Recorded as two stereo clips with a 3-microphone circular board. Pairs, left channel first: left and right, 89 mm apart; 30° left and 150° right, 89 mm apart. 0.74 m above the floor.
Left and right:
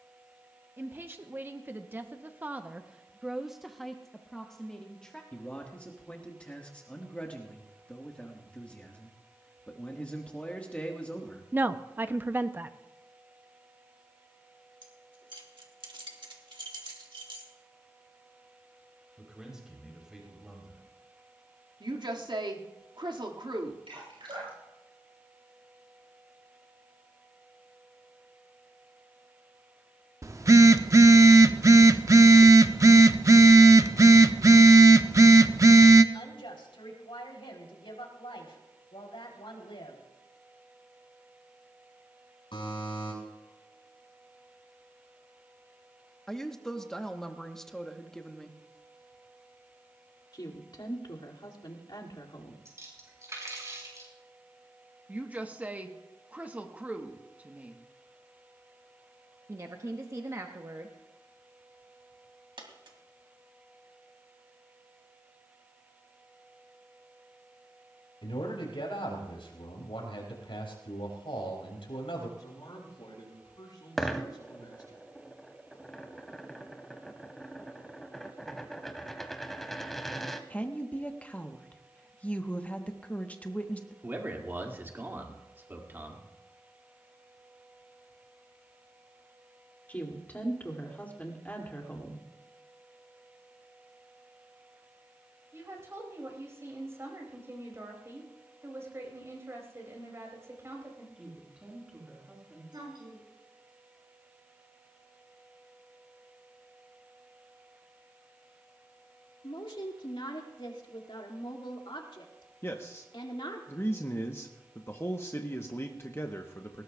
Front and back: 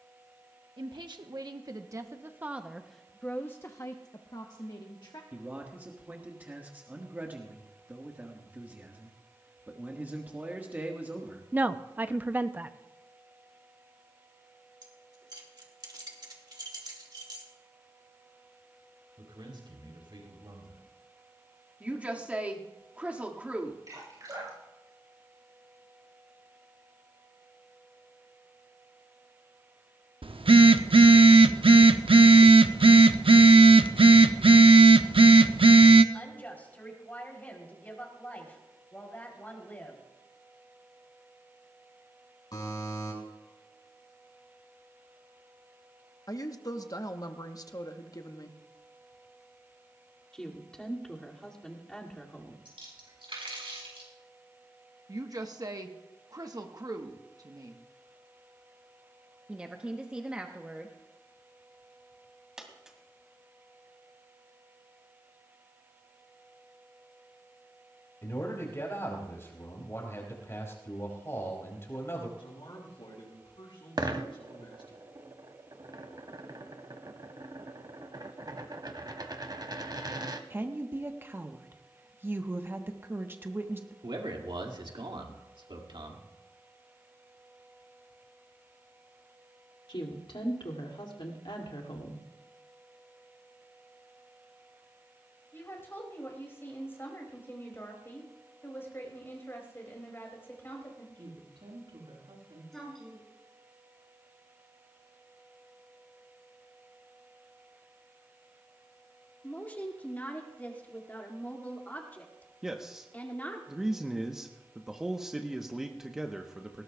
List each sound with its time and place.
0.8 s a woman speaking: 150° right, 1.3 m; by 5.2 s 10° left, 1.5 m
5.3 s a man speaking: 155° left, 1.2 m
11.5 s a woman speaking: 115° right, 0.6 m
14.8 s keys jangling: 110° right, 1.9 m
19.2 s a man speaking: 175° right, 4.5 m
21.8 s a woman speaking: 75° right, 1.8 m
23.9 s dripping: 100° right, 9.5 m
30.2 s a phone buzzing: 145° right, 0.6 m
36.1 s a woman speaking: 100° left, 3.5 m
42.5 s a buzzer: 70° left, 5.5 m
46.3 s a woman speaking: 5° left, 1.0 m
50.3 s a woman speaking: 110° left, 2 m
52.6 s a splash: 145° right, 5 m
55.1 s a woman speaking: 155° right, 1.1 m
59.5 s a woman speaking: 80° right, 0.9 m
62.6 s a dropped coin: 65° right, 2.5 m
68.2 s a man speaking: 90° left, 4.5 m
72.4 s a man speaking: 50° left, 6.5 m
74.0 s a dropped coin: 175° left, 1.1 m
80.5 s a woman speaking: 155° left, 1.0 m
84.0 s a man speaking: 155° right, 2.0 m
89.9 s a woman speaking: 20° left, 2 m
95.5 s a woman speaking: 35° right, 4.5 m
101.2 s a woman speaking: 170° right, 9 m
102.7 s a woman speaking: 55° right, 8.5 m
109.4 s a woman speaking: 100° left, 2 m
112.6 s a man speaking: 130° left, 0.9 m